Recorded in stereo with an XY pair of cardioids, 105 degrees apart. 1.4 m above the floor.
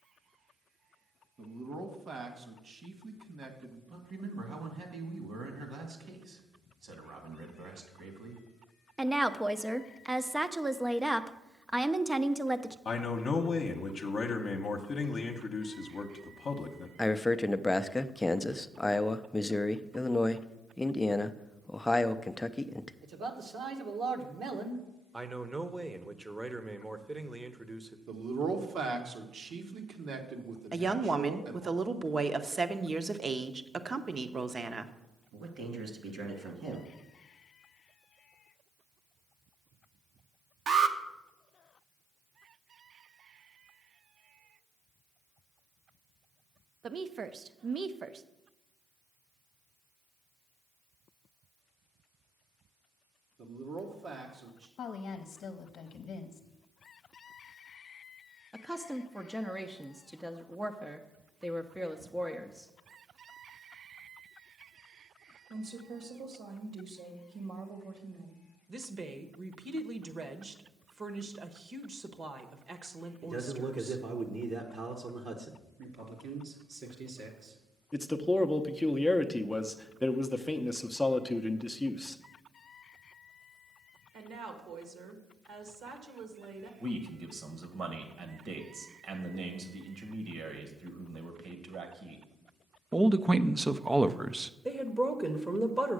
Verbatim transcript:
The literal facts are chiefly connected... But remember how unhappy we were in her last case, said a Robin Redbreast gravely. And now, Poyser, as Satchel is laid up, I am intending to let the... I know no way in which a writer may more fittingly introduce his work to the public than... I refer to Nebraska, Kansas, Iowa, Missouri, Illinois, Indiana, Ohio, Kentucky, and... It's about the size of a large melon. I know no way in which a writer may more fittingly introduce it. The literal facts are chiefly connected with the... A young woman with a little boy of seven years of age accompanied Rosanna. What danger is to be dreaded from him? But me first, me first. The literal facts are... Pollyanna still looked unconvinced. Accustomed for generations to desert warfare, they were fearless warriors. When Sir Percival saw him do so, he marveled what he meant. This bay, repeatedly dredged, furnished a huge supply of excellent oysters. It doesn't look as if I would need that palace on the Hudson. Republicans, sixty-six. Its deplorable peculiarity was that it was the faintness of solitude and disuse. And now, Poyser, as Satchel is laid up... We can give sums of money and dates and the names of the intermediaries through whom they were paid to Rakeen. Old acquaintance of Oliver's. They had broken from the butterfly.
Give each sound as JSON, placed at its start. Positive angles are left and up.
{"t": 1.4, "sound": "a man speaking", "azimuth_deg": -50, "distance_m": 1.6}
{"t": 3.9, "sound": "a man speaking", "azimuth_deg": -65, "distance_m": 2.0}
{"t": 9.0, "sound": "a woman speaking", "azimuth_deg": -10, "distance_m": 0.6}
{"t": 12.8, "sound": "a man speaking", "azimuth_deg": 50, "distance_m": 0.9}
{"t": 17.0, "sound": "a man speaking", "azimuth_deg": 15, "distance_m": 0.5}
{"t": 23.0, "sound": "a man speaking", "azimuth_deg": -70, "distance_m": 1.6}
{"t": 25.1, "sound": "a man speaking", "azimuth_deg": -15, "distance_m": 0.9}
{"t": 28.1, "sound": "a man speaking", "azimuth_deg": -65, "distance_m": 1.3}
{"t": 30.7, "sound": "a woman speaking", "azimuth_deg": -30, "distance_m": 0.8}
{"t": 35.3, "sound": "a man speaking", "azimuth_deg": -65, "distance_m": 2.5}
{"t": 40.7, "sound": "an alarm", "azimuth_deg": -50, "distance_m": 0.9}
{"t": 46.8, "sound": "a woman speaking", "azimuth_deg": -40, "distance_m": 0.6}
{"t": 53.4, "sound": "a man speaking", "azimuth_deg": -70, "distance_m": 1.3}
{"t": 54.8, "sound": "a woman speaking", "azimuth_deg": 70, "distance_m": 0.8}
{"t": 58.5, "sound": "a woman speaking", "azimuth_deg": 0, "distance_m": 0.6}
{"t": 65.5, "sound": "a woman speaking", "azimuth_deg": -65, "distance_m": 1.8}
{"t": 68.7, "sound": "a woman speaking", "azimuth_deg": -40, "distance_m": 1.1}
{"t": 73.2, "sound": "a man speaking", "azimuth_deg": -45, "distance_m": 1.1}
{"t": 75.8, "sound": "a man speaking", "azimuth_deg": -65, "distance_m": 2.5}
{"t": 77.9, "sound": "a man speaking", "azimuth_deg": 10, "distance_m": 0.7}
{"t": 84.1, "sound": "a woman speaking", "azimuth_deg": -70, "distance_m": 1.8}
{"t": 86.8, "sound": "a man speaking", "azimuth_deg": -60, "distance_m": 1.7}
{"t": 92.9, "sound": "a man speaking", "azimuth_deg": -15, "distance_m": 0.5}
{"t": 94.7, "sound": "a woman speaking", "azimuth_deg": -15, "distance_m": 0.9}